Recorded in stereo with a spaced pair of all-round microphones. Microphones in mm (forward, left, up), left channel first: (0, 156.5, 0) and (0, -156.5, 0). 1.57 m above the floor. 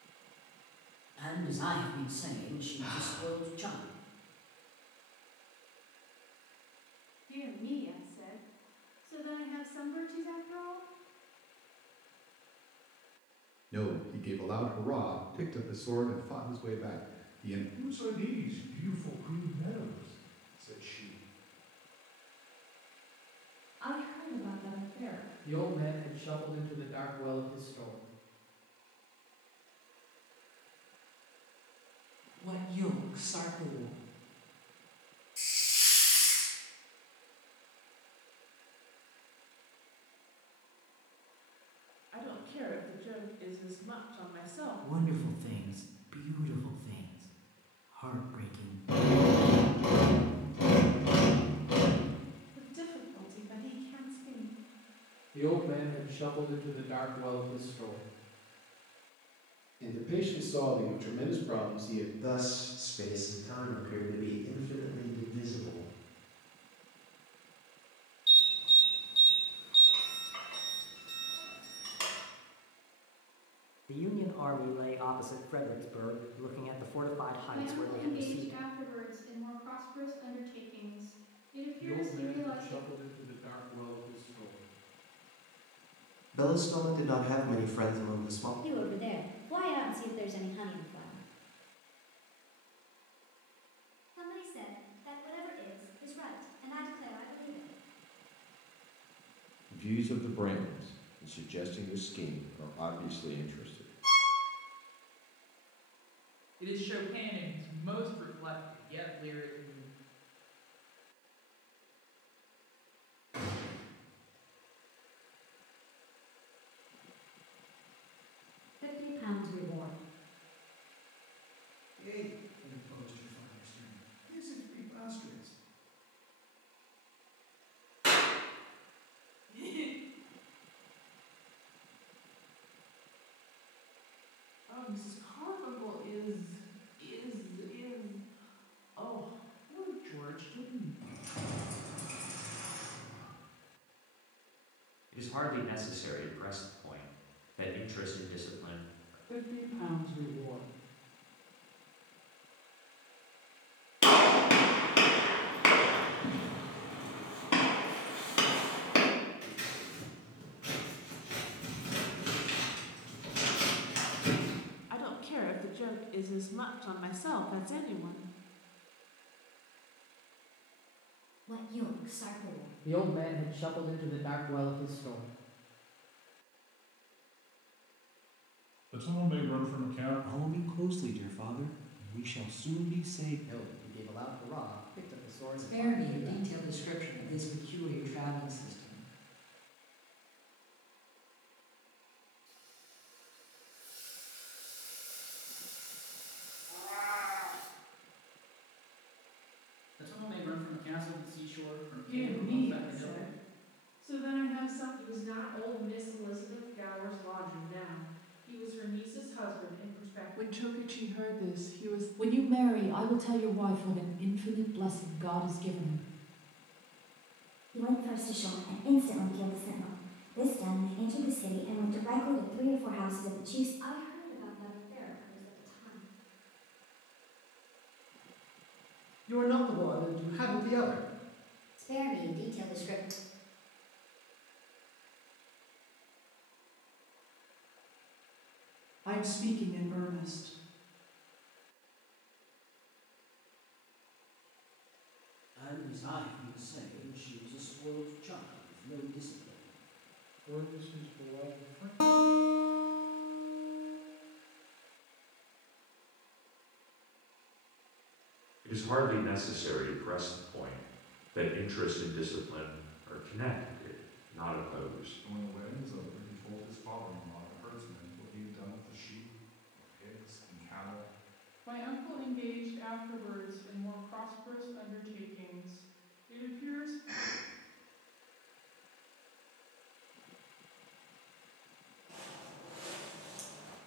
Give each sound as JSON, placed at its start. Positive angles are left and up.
{"t": 1.2, "sound": "a man speaking", "side_deg": 5, "distance_m": 1.8}
{"t": 2.8, "sound": "breathing", "side_deg": 0, "distance_m": 1.0}
{"t": 7.3, "sound": "a woman speaking", "side_deg": 65, "distance_m": 1.1}
{"t": 13.7, "sound": "a man speaking", "side_deg": 0, "distance_m": 0.9}
{"t": 17.8, "sound": "a man speaking", "side_deg": -70, "distance_m": 1.5}
{"t": 23.8, "sound": "a woman speaking", "side_deg": -15, "distance_m": 1.3}
{"t": 25.4, "sound": "a man speaking", "side_deg": 30, "distance_m": 1.9}
{"t": 32.4, "sound": "a woman speaking", "side_deg": -65, "distance_m": 1.2}
{"t": 35.4, "sound": "a hiss", "side_deg": 85, "distance_m": 0.6}
{"t": 42.1, "sound": "a woman speaking", "side_deg": -35, "distance_m": 0.9}
{"t": 44.8, "sound": "a man speaking", "side_deg": -75, "distance_m": 0.7}
{"t": 48.9, "sound": "a drill", "side_deg": 85, "distance_m": 0.7}
{"t": 52.5, "sound": "a woman speaking", "side_deg": 15, "distance_m": 2.0}
{"t": 55.3, "sound": "a man speaking", "side_deg": 30, "distance_m": 2.0}
{"t": 59.8, "sound": "a man speaking", "side_deg": 30, "distance_m": 2.0}
{"t": 62.2, "sound": "a man speaking", "side_deg": 35, "distance_m": 1.0}
{"t": 68.3, "sound": "an alarm", "side_deg": -65, "distance_m": 1.5}
{"t": 73.9, "sound": "a man speaking", "side_deg": 65, "distance_m": 0.6}
{"t": 77.5, "sound": "a woman speaking", "side_deg": -50, "distance_m": 1.6}
{"t": 81.8, "sound": "a man speaking", "side_deg": 60, "distance_m": 1.3}
{"t": 86.3, "sound": "a man speaking", "side_deg": 90, "distance_m": 0.8}
{"t": 88.6, "sound": "a woman speaking", "side_deg": 25, "distance_m": 0.8}
{"t": 94.2, "sound": "a woman speaking", "side_deg": -65, "distance_m": 1.2}
{"t": 99.7, "sound": "a man speaking", "side_deg": 20, "distance_m": 0.5}
{"t": 104.0, "sound": "a violin", "side_deg": 10, "distance_m": 2.0}
{"t": 106.6, "sound": "a woman speaking", "side_deg": -50, "distance_m": 0.9}
{"t": 113.3, "sound": "a gunshot", "side_deg": -35, "distance_m": 1.8}
{"t": 118.8, "sound": "a woman speaking", "side_deg": 40, "distance_m": 0.8}
{"t": 122.0, "sound": "a man speaking", "side_deg": -40, "distance_m": 1.6}
{"t": 128.0, "sound": "a clap", "side_deg": -50, "distance_m": 2.0}
{"t": 129.5, "sound": "a giggle", "side_deg": -85, "distance_m": 1.1}
{"t": 134.7, "sound": "a woman speaking", "side_deg": 90, "distance_m": 1.1}
{"t": 141.0, "sound": "keys jangling", "side_deg": 25, "distance_m": 0.9}
{"t": 145.1, "sound": "a man speaking", "side_deg": 80, "distance_m": 0.9}
{"t": 149.3, "sound": "a woman speaking", "side_deg": 15, "distance_m": 2.0}
{"t": 154.0, "sound": "a gunshot", "side_deg": 70, "distance_m": 0.9}
{"t": 159.4, "sound": "scissors", "side_deg": -45, "distance_m": 2.0}
{"t": 164.9, "sound": "a woman speaking", "side_deg": 60, "distance_m": 0.5}
{"t": 171.5, "sound": "a woman speaking", "side_deg": 40, "distance_m": 1.6}
{"t": 172.8, "sound": "a man speaking", "side_deg": 15, "distance_m": 0.5}
{"t": 178.9, "sound": "a man speaking", "side_deg": -25, "distance_m": 1.2}
{"t": 180.2, "sound": "a man speaking", "side_deg": -20, "distance_m": 0.6}
{"t": 183.5, "sound": "a man speaking", "side_deg": 10, "distance_m": 0.7}
{"t": 185.6, "sound": "a woman speaking", "side_deg": 75, "distance_m": 1.0}
{"t": 192.5, "sound": "frying", "side_deg": -60, "distance_m": 1.7}
{"t": 196.7, "sound": "a cat meowing", "side_deg": -20, "distance_m": 1.5}
{"t": 200.0, "sound": "a man speaking", "side_deg": 40, "distance_m": 1.3}
{"t": 202.1, "sound": "a woman speaking", "side_deg": 5, "distance_m": 2.0}
{"t": 205.0, "sound": "a woman speaking", "side_deg": 30, "distance_m": 2.0}
{"t": 210.4, "sound": "a woman speaking", "side_deg": -45, "distance_m": 0.7}
{"t": 212.2, "sound": "a woman speaking", "side_deg": -20, "distance_m": 0.8}
{"t": 217.7, "sound": "a woman speaking", "side_deg": 5, "distance_m": 1.9}
{"t": 223.8, "sound": "a woman speaking", "side_deg": -70, "distance_m": 1.5}
{"t": 229.3, "sound": "a man speaking", "side_deg": 45, "distance_m": 0.9}
{"t": 231.8, "sound": "a woman speaking", "side_deg": 30, "distance_m": 1.6}
{"t": 233.1, "sound": "a clink", "side_deg": -10, "distance_m": 0.7}
{"t": 239.1, "sound": "a woman speaking", "side_deg": -25, "distance_m": 1.9}
{"t": 245.6, "sound": "a man speaking", "side_deg": 35, "distance_m": 1.6}
{"t": 250.5, "sound": "a man speaking", "side_deg": -40, "distance_m": 1.1}
{"t": 252.0, "sound": "a guitar", "side_deg": 55, "distance_m": 0.5}
{"t": 258.6, "sound": "a man speaking", "side_deg": -45, "distance_m": 1.2}
{"t": 265.2, "sound": "a man speaking", "side_deg": -80, "distance_m": 1.5}
{"t": 271.7, "sound": "a woman speaking", "side_deg": 10, "distance_m": 2.0}
{"t": 277.1, "sound": "a cough", "side_deg": -15, "distance_m": 1.6}
{"t": 282.1, "sound": "footsteps", "side_deg": -25, "distance_m": 2.0}